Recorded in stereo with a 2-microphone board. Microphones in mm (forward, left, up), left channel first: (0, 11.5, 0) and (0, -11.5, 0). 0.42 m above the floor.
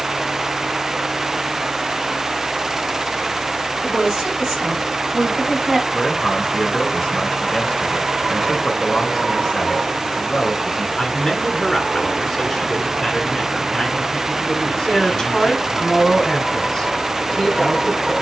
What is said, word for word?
Boleh sih bisa, menurutku tuh kayak Boleh han via builders months against and took what belongs to himself, as well as the people. I've met with her afterwards, so she didn't matter never, and I think you should do the least. In a tight, narrow entrance, take out the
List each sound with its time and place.
3.8 s a woman speaking: 20° right (ahead or behind), 1.7 m
5.9 s a man speaking: 25° left (ahead or behind), 1.8 m
11.0 s a man speaking: 30° left (ahead or behind), 1.3 m
14.8 s a woman speaking: 15° left (ahead or behind), 0.9 m